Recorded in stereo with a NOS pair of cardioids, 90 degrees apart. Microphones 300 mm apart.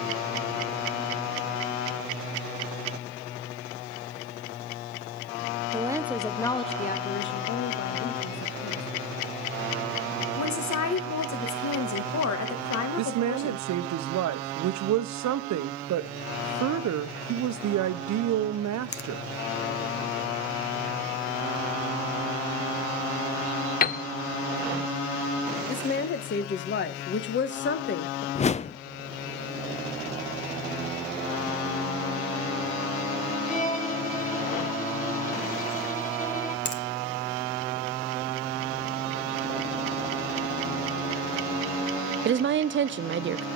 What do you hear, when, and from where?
5.7 s a woman speaking: 20° right, 0.8 m; by 8.9 s 65° left, 1.6 m
10.4 s a woman speaking: 65° left, 2 m
13.0 s a woman speaking: 65° right, 0.9 m
18.9 s a finger snap: 35° left, 0.9 m
23.8 s a piano: 30° left, 0.6 m
25.7 s a woman speaking: 40° left, 1.3 m
28.4 s a whoosh: 25° left, 0.5 m
33.5 s a violin: 25° left, 2.5 m
36.6 s a finger snap: 35° left, 1.8 m
42.2 s a woman speaking: 40° right, 0.5 m